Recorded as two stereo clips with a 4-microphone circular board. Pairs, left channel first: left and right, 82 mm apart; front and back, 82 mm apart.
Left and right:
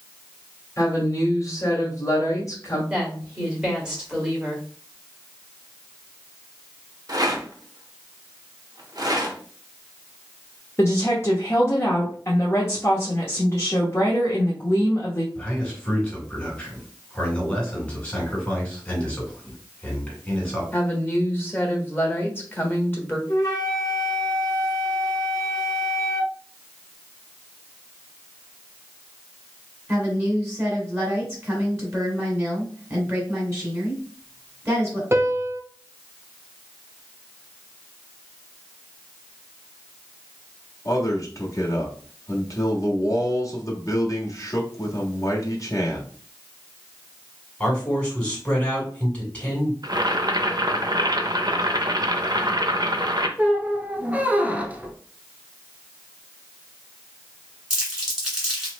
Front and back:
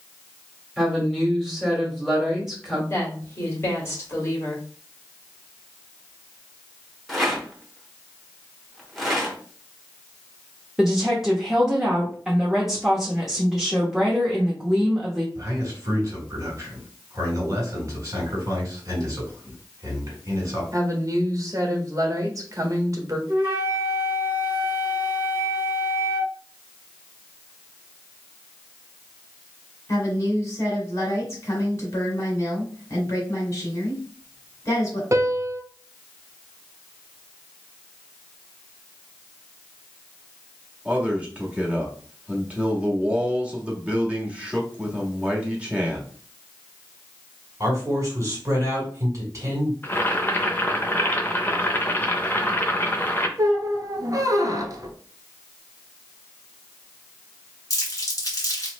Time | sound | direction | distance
0.8 | a woman speaking | 90° left | 1.7 m
2.9 | a woman speaking | 20° right | 1.5 m
7.1 | a rattle | 90° right | 0.9 m
10.8 | a woman speaking | 100° left | 0.8 m
15.3 | a man speaking | 150° left | 1.8 m
20.7 | a woman speaking | 150° left | 1.1 m
23.3 | a flute | 125° left | 1.5 m
29.9 | a woman speaking | 40° right | 1.8 m
35.1 | a piano | 135° right | 0.5 m
40.9 | a man speaking | 115° left | 1.2 m
47.6 | a man speaking | 155° left | 1.8 m
49.8 | boiling | 60° right | 0.6 m
53.4 | a squeak | 155° right | 0.6 m
57.7 | crumpling | 15° right | 1.8 m